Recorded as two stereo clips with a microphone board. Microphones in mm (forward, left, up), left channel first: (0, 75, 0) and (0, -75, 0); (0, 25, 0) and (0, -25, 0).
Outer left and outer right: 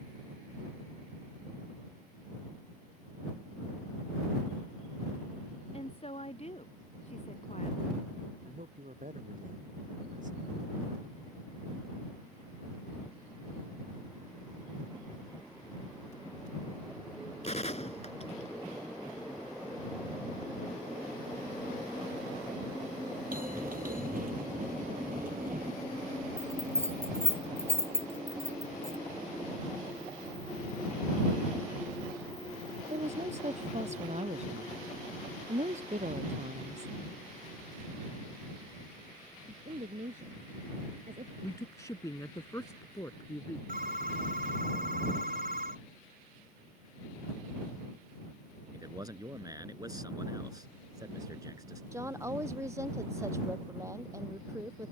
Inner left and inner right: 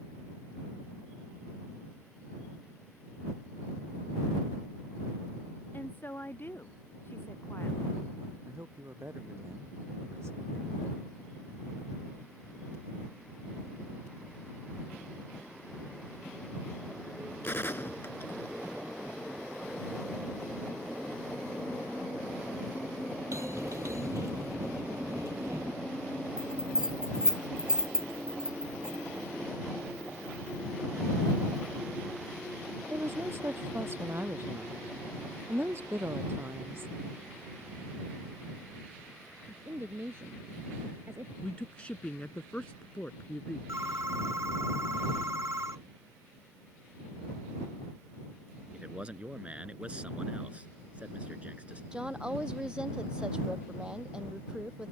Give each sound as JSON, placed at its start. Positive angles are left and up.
{"t": 5.7, "sound": "a woman speaking", "side_deg": 40}
{"t": 8.4, "sound": "a man speaking", "side_deg": -60}
{"t": 17.4, "sound": "a gunshot", "side_deg": 45}
{"t": 23.3, "sound": "a bell", "side_deg": -70}
{"t": 26.4, "sound": "a bell", "side_deg": -15}
{"t": 32.9, "sound": "a woman speaking", "side_deg": -50}
{"t": 39.5, "sound": "a woman speaking", "side_deg": -60}
{"t": 41.4, "sound": "a woman speaking", "side_deg": 20}
{"t": 43.7, "sound": "a phone ringing", "side_deg": -75}
{"t": 48.7, "sound": "a man speaking", "side_deg": -25}
{"t": 51.9, "sound": "a woman speaking", "side_deg": -20}